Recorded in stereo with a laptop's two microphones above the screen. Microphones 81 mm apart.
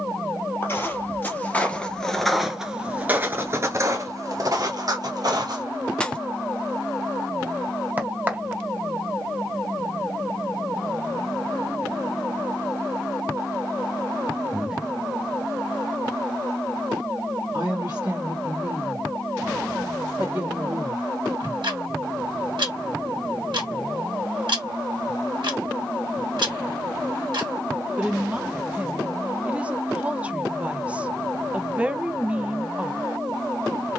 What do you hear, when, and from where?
0.6 s footsteps: 30° left (ahead or behind), 1.6 m; by 5.7 s 55° right (ahead or behind), 1.8 m
6.0 s a pop: 15° left (ahead or behind), 0.6 m
8.0 s a crack: 20° right (ahead or behind), 1.6 m
14.5 s breathing: 10° right (ahead or behind), 0.6 m
17.5 s a woman speaking: 55° right (ahead or behind), 1.6 m
21.4 s ticking: 75° right (ahead or behind), 1.9 m
28.0 s a woman speaking: 15° right (ahead or behind), 0.5 m